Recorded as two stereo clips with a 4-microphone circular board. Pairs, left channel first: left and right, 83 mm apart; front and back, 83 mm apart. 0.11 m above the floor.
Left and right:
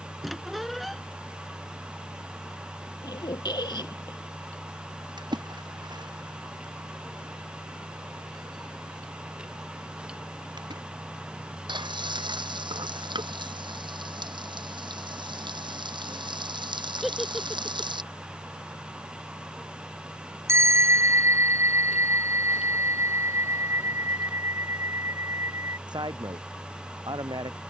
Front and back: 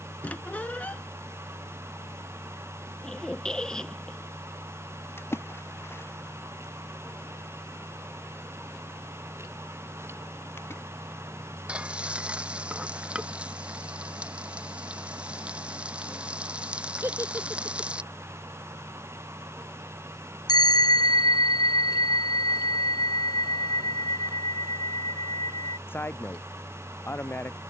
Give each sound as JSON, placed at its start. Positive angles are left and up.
{"t": 0.2, "sound": "a squeak", "azimuth_deg": 0}
{"t": 3.0, "sound": "a squeak", "azimuth_deg": 80}
{"t": 5.2, "sound": "a splash", "azimuth_deg": -60}
{"t": 11.7, "sound": "frying", "azimuth_deg": -105}
{"t": 17.0, "sound": "a giggle", "azimuth_deg": -175}
{"t": 20.5, "sound": "a bell", "azimuth_deg": -35}
{"t": 25.9, "sound": "a man speaking", "azimuth_deg": -65}